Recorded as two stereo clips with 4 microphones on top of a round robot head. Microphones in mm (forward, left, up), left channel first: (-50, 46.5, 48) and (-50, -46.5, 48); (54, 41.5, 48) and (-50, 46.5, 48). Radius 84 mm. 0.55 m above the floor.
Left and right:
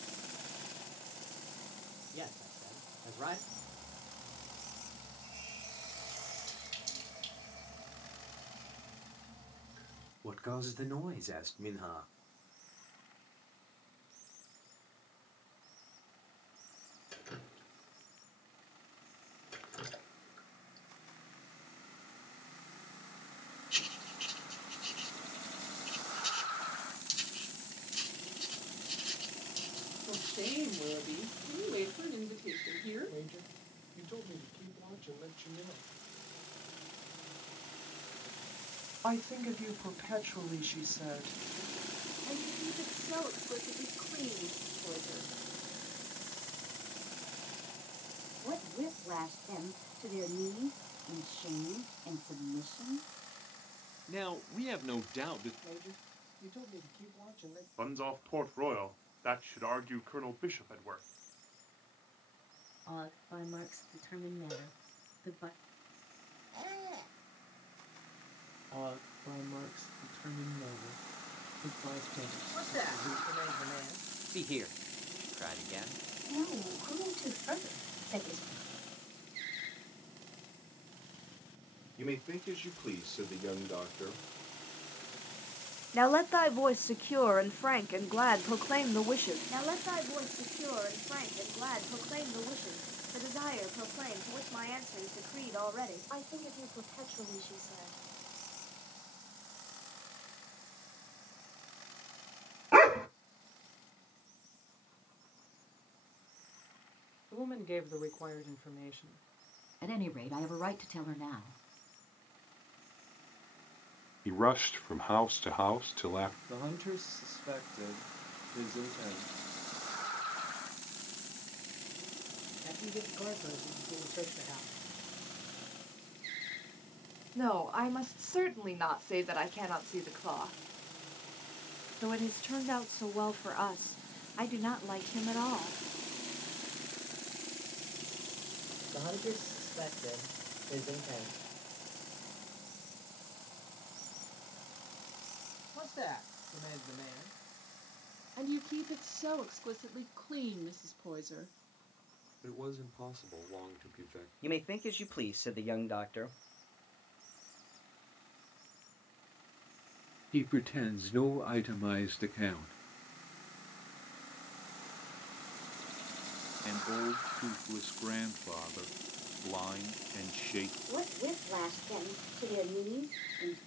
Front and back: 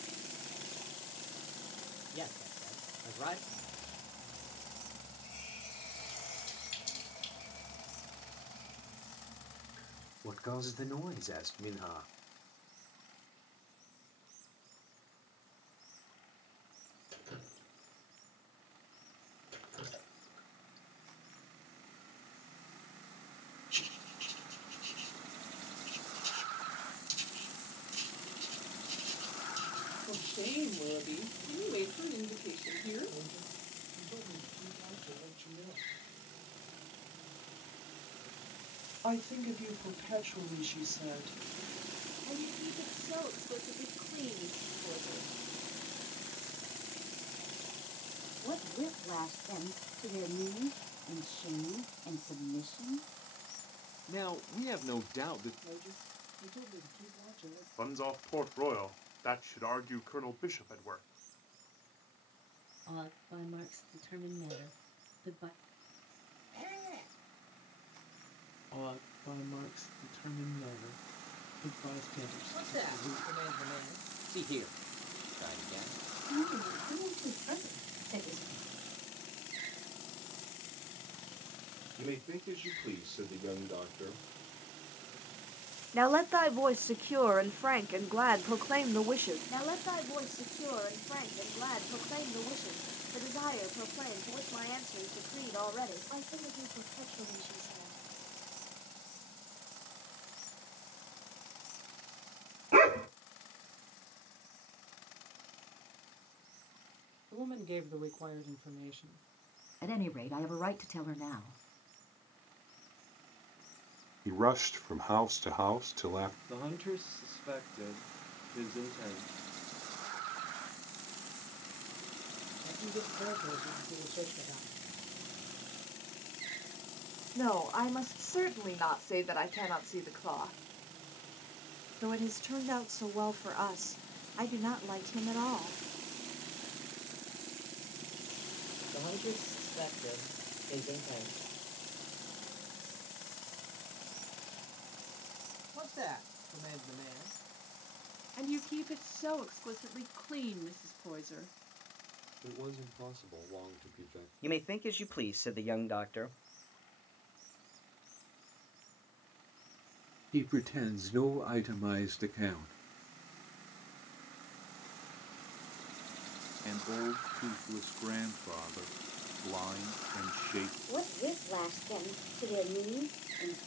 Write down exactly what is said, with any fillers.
Yes, that's right. That's right. What causes the noise? Asked Minha. For shame, Willoughby. Can you wait for an invitation here? Major, you told me to keep watch and let you know. I think of you perpetually, she said. And you keep it so explicitly clean, Blizzard. What whiplashed them to their knees in shame and submission? Now, we have no doubt that... Major, you told me to keep watch and let... Fun's off Port Royal. That should argue Colonel Bishop at work. Awed by Mark's determined manner, goodbye. Awed by Mark's determined manner, the bystanders... What's that? demanded the man. See here, she cried again. No, who went to further? Said Isabel. You may think as you please, said the young doctor. Now let thy voice secure and frank and glad proclaim the wishes. Now let thy voice secure and frank and glad proclaim the wishes, the desire proclaim to which my answer is decreed already. I think of you perpetually, she said. The woman gave the required information. At any rate, I have a right to tell her now. He rushed from house to house till after the hunters suspected his intent. After you get the car closer, we will search the house. No, I must certainly not say that I cannot see the cloth. Though it has turned out so well for us, I do not like him at all. The hunters suspected his intent. What's that? Demanded the man. And you keep it so exquisitely clean, Missus Poyser. It was impossible long to project. You may think as you please, said the young doctor. He pretends no itemized account. An old, toothless grandfather, blind and shaky. What whiplashed them to their knees and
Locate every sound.
2.1 s a man speaking: 35° right, 1.2 m
3.5 s a running tap: 45° right, 2.5 m
10.2 s a man speaking: 35° right, 1.4 m
17.1 s dripping: 170° left, 1.7 m
23.7 s writing: 175° right, 3.5 m
30.1 s a woman speaking: 45° right, 2 m
33.1 s a man speaking: 175° left, 3 m
39.0 s a woman speaking: 160° right, 2 m
42.3 s a woman speaking: 160° left, 3.5 m
48.4 s a woman speaking: 20° right, 1.6 m
54.1 s a man speaking: 5° right, 0.7 m
55.6 s a man speaking: 160° left, 3 m
57.8 s a man speaking: 35° right, 1.0 m
62.9 s a woman speaking: 150° left, 3 m
64.5 s a cowbell: straight behind, 2.5 m
66.5 s a squeak: 135° right, 1.2 m
68.7 s a woman speaking: 15° right, 1.5 m
72.5 s a man speaking: 155° left, 3.5 m
74.3 s a man speaking: 165° right, 1.0 m
76.3 s a woman speaking: 175° right, 3 m
82.0 s a man speaking: 170° left, 1.9 m
85.9 s a woman speaking: 130° left, 0.7 m
89.5 s a woman speaking: 35° right, 1.1 m
96.1 s a woman speaking: 165° left, 2.5 m
102.7 s a dog barking: 175° right, 1.8 m
107.3 s a woman speaking: 155° left, 1.7 m
109.8 s a woman speaking: 35° left, 1.3 m
114.2 s a man speaking: 150° left, 0.9 m
116.5 s a man speaking: 115° right, 1.0 m
122.6 s a man speaking: 155° left, 4 m
127.3 s a woman speaking: 20° right, 1.2 m
132.0 s a woman speaking: 150° left, 1.0 m
138.9 s a man speaking: 30° right, 1.9 m
145.8 s a man speaking: 140° left, 1.4 m
148.4 s a woman speaking: 75° right, 1.3 m
152.4 s a man speaking: 170° right, 2.0 m
154.4 s a man speaking: 45° left, 0.8 m
160.3 s a man speaking: 150° left, 0.7 m
166.7 s a man speaking: 150° left, 0.6 m
170.9 s a woman speaking: 50° right, 2.5 m